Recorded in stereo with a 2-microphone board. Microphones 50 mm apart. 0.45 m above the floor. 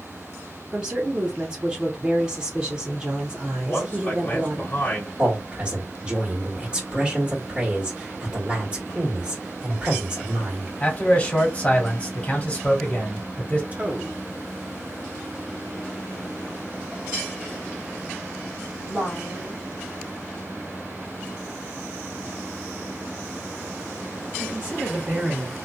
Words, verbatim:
From certain movements which looked very suspicious in John's eyes, Once he had been allowed behind. All present joined in expressions of praise at the lad's coolness and presence of mind. After a short silence, the Countess spoke again, but this tone. Liar. I consider the Baron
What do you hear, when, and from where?
0.7 s a woman speaking: 20° right (ahead or behind), 0.9 m
3.6 s a man speaking: 25° left (ahead or behind), 1.6 m
5.2 s a man speaking: 25° right (ahead or behind), 1.4 m
10.8 s a man speaking: 30° left (ahead or behind), 1.6 m
13.7 s a man speaking: 30° right (ahead or behind), 0.9 m
18.8 s a woman speaking: 15° right (ahead or behind), 1.2 m
24.4 s a man speaking: 20° right (ahead or behind), 1.1 m